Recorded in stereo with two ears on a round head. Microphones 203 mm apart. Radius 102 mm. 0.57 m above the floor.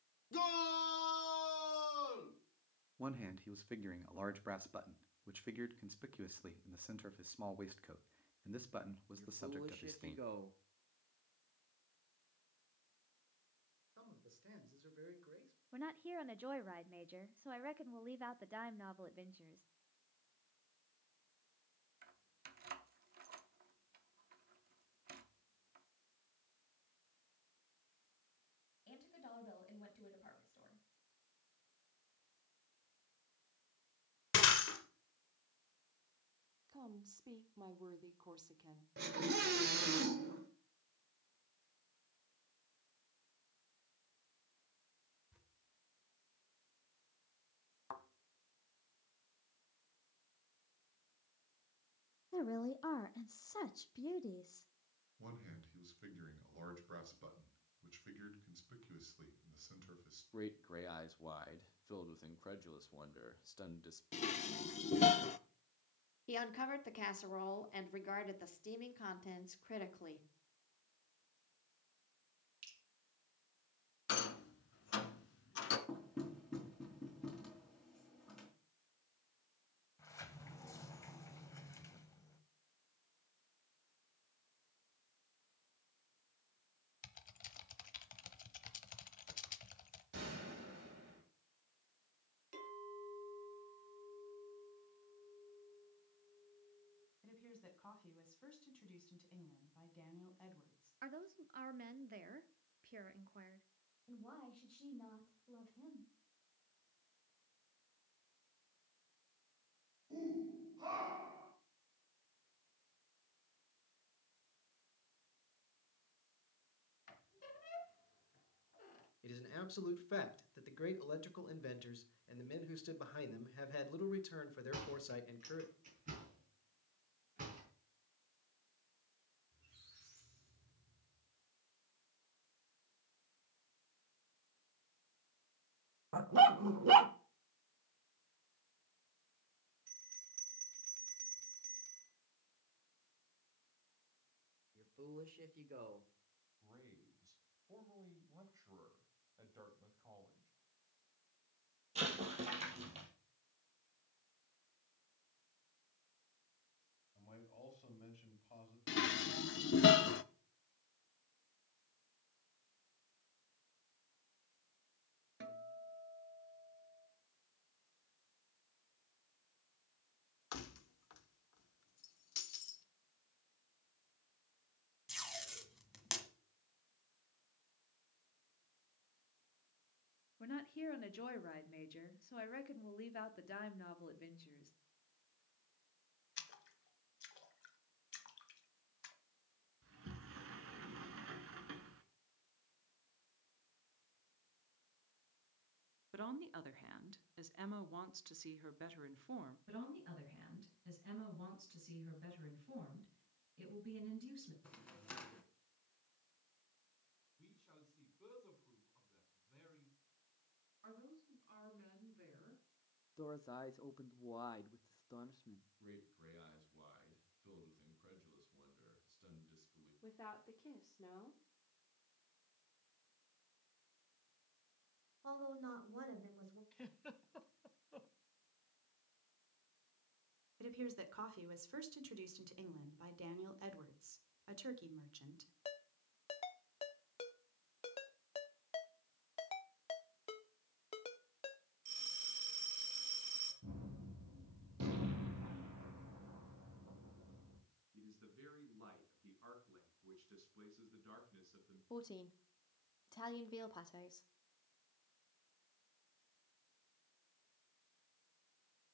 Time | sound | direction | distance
0.3 | a shout | 40° left (ahead or behind) | 1.3 m
3.0 | a man speaking | 5° right (ahead or behind) | 0.8 m
9.2 | a man speaking | 45° right (ahead or behind) | 0.7 m
14.0 | a man speaking | 55° right (ahead or behind) | 2.5 m
15.7 | a woman speaking | 5° right (ahead or behind) | 0.6 m
22.0 | keys jangling | 40° right (ahead or behind) | 0.8 m
28.9 | a woman speaking | 30° left (ahead or behind) | 4.5 m
34.3 | breaking glass | 55° left (ahead or behind) | 2.5 m
36.7 | a woman speaking | 20° right (ahead or behind) | 1.1 m
39.0 | a scream | 45° right (ahead or behind) | 2.5 m
45.3 | tearing paper | 5° right (ahead or behind) | 2.5 m
47.9 | a thud | 85° left | 1.3 m
52.3 | a woman speaking | 15° left (ahead or behind) | 0.7 m
55.2 | a man speaking | 55° right (ahead or behind) | 3.5 m
60.3 | a man speaking | 15° left (ahead or behind) | 0.9 m
64.1 | dishes clattering | 30° left (ahead or behind) | 0.6 m
66.3 | a woman speaking | 35° left (ahead or behind) | 1.4 m
72.6 | dripping | 80° right | 5 m
74.1 | a rattle | 55° left (ahead or behind) | 1.3 m
75.9 | knocking | centre (ahead or behind) | 4 m
80.0 | a sliding door | 15° left (ahead or behind) | 1.1 m
87.0 | typing on a keyboard | 35° left (ahead or behind) | 0.9 m
90.1 | a gunshot | 50° right (ahead or behind) | 6.5 m
92.5 | a clink | 35° right (ahead or behind) | 4.5 m
97.2 | a woman speaking | 5° left (ahead or behind) | 4 m
101.0 | a woman speaking | 40° right (ahead or behind) | 0.9 m
104.1 | a woman speaking | 5° left (ahead or behind) | 3.5 m
110.1 | a shout | 20° right (ahead or behind) | 3 m
117.1 | a squeak | 35° left (ahead or behind) | 1.5 m
119.2 | a man speaking | 65° left (ahead or behind) | 1.9 m
124.7 | a door slam | 35° right (ahead or behind) | 4.5 m
129.5 | a squeak | 45° right (ahead or behind) | 6.5 m
136.1 | a dog barking | 75° right (ahead or behind) | 0.9 m
139.9 | a bell | 65° right (ahead or behind) | 5.5 m
144.8 | a man speaking | 40° right (ahead or behind) | 1.6 m
146.6 | a man speaking | 15° right (ahead or behind) | 3 m
151.9 | an explosion | 30° right (ahead or behind) | 3.5 m
157.2 | a man speaking | 30° left (ahead or behind) | 4 m
158.9 | dishes clattering | 55° left (ahead or behind) | 0.6 m
165.4 | a guitar | 50° right (ahead or behind) | 2.0 m
170.5 | keys jangling | 75° left (ahead or behind) | 0.9 m
175.1 | tape being pulled | centre (ahead or behind) | 2 m
180.4 | a woman speaking | 40° left (ahead or behind) | 1.3 m
186.4 | a splash | 50° left (ahead or behind) | 1.4 m
189.8 | a sliding door | 60° right (ahead or behind) | 1.0 m
196.1 | a woman speaking | 55° right (ahead or behind) | 0.9 m
199.7 | a woman speaking | 40° right (ahead or behind) | 6.5 m
204.6 | a crack | 5° left (ahead or behind) | 2.5 m
207.4 | a man speaking | centre (ahead or behind) | 4.5 m
210.8 | a woman speaking | 45° right (ahead or behind) | 6 m
213.2 | a man speaking | 15° left (ahead or behind) | 0.7 m
215.8 | a man speaking | 50° right (ahead or behind) | 4.5 m
220.0 | a woman speaking | 15° left (ahead or behind) | 1.6 m
225.2 | a woman speaking | 65° right (ahead or behind) | 3 m
226.7 | a giggle | centre (ahead or behind) | 0.8 m
230.6 | a woman speaking | 65° right (ahead or behind) | 1.9 m
235.7 | a ringtone | 25° left (ahead or behind) | 0.7 m
241.8 | a bell | 35° right (ahead or behind) | 3 m
243.6 | a gunshot | 75° right (ahead or behind) | 4 m
247.9 | a man speaking | 60° right (ahead or behind) | 5.5 m
251.9 | a woman speaking | 20° left (ahead or behind) | 1.0 m